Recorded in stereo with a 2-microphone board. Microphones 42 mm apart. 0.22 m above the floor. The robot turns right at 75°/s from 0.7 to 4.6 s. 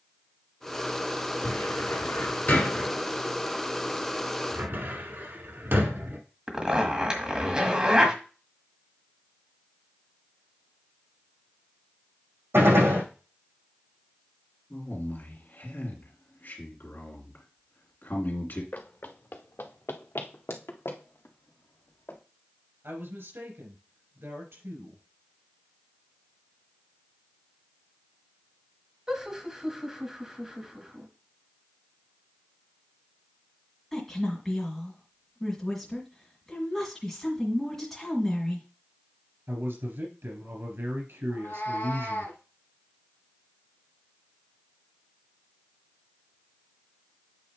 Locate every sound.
1.4 s a cupboard door: 35° left (ahead or behind), 1.5 m; by 6.2 s 65° right (ahead or behind), 1.5 m
6.5 s a zipper: 20° right (ahead or behind), 1.6 m
12.5 s a gunshot: 85° right, 4.5 m
14.7 s a man speaking: 55° left (ahead or behind), 2.5 m
18.7 s running footsteps: 45° left (ahead or behind), 1.0 m; by 22.2 s 80° left, 2.5 m
22.8 s a woman speaking: 70° right (ahead or behind), 3.5 m
29.1 s laughter: 15° right (ahead or behind), 1.5 m
33.9 s a woman speaking: 10° left (ahead or behind), 1.9 m
39.5 s a man speaking: 70° right (ahead or behind), 3 m
41.3 s a cat meowing: 65° left (ahead or behind), 1.7 m